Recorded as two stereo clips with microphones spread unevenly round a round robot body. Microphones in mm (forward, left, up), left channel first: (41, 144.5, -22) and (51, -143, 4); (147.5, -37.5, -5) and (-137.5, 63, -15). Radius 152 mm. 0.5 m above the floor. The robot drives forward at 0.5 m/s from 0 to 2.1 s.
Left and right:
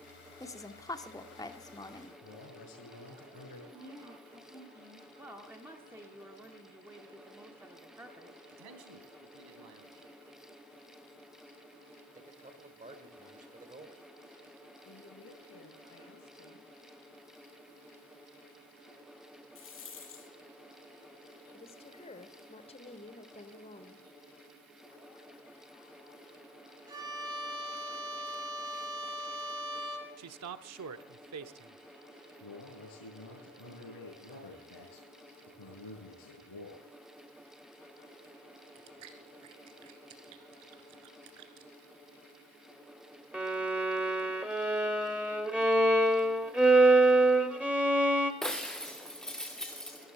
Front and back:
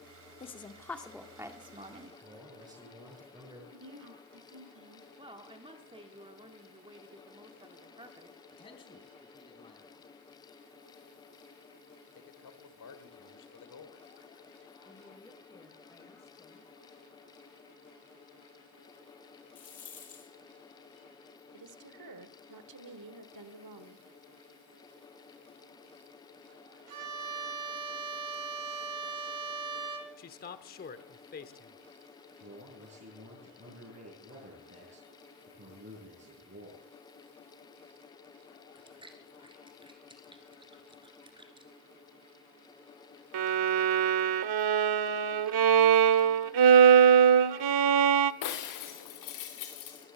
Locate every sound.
0.4 s a woman speaking: 35° left, 1.1 m; by 2.1 s 145° left, 1.1 m
2.2 s a man speaking: 85° left, 6.5 m
3.7 s a woman speaking: 170° right, 6.5 m
5.2 s a woman speaking: 170° right, 0.9 m
8.5 s a man speaking: 95° right, 3 m
12.2 s a man speaking: 25° right, 2 m
14.8 s a woman speaking: 60° left, 3 m
19.6 s a rattle: 45° left, 6.5 m
21.5 s a woman speaking: 155° left, 1.2 m
26.9 s a violin: 165° right, 3.5 m
30.2 s a man speaking: 75° right, 1.0 m
32.4 s a man speaking: 110° left, 6 m
38.8 s chewing: 125° right, 1.7 m
43.3 s a violin: 175° right, 0.6 m
48.4 s breaking glass: 5° left, 2.5 m